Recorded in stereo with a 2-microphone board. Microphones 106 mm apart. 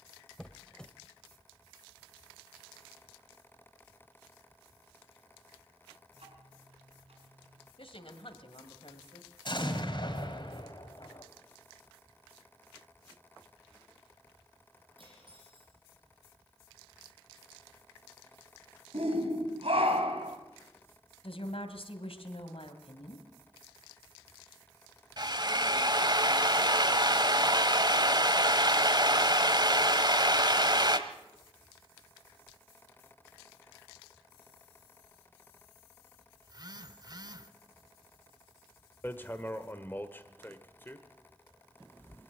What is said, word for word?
Fishing and hunting on the premises. Does Your Majesty wish to know my opinion? Sledgehammer on mulch, take two.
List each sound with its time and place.
0.4 s a squeak: 10° left (ahead or behind), 0.8 m
6.1 s ticking: 75° right (ahead or behind), 4 m
7.8 s a woman speaking: 65° left (ahead or behind), 2 m
9.4 s an explosion: 50° left (ahead or behind), 2.5 m
15.0 s cutlery clinking: 60° right (ahead or behind), 9.5 m
18.9 s a shout: 70° right (ahead or behind), 3 m
21.2 s a woman speaking: 70° left (ahead or behind), 2.5 m
25.2 s a drill: 45° right (ahead or behind), 1.1 m
36.4 s a phone buzzing: 45° right (ahead or behind), 0.9 m
39.0 s hammering: 20° left (ahead or behind), 1.3 m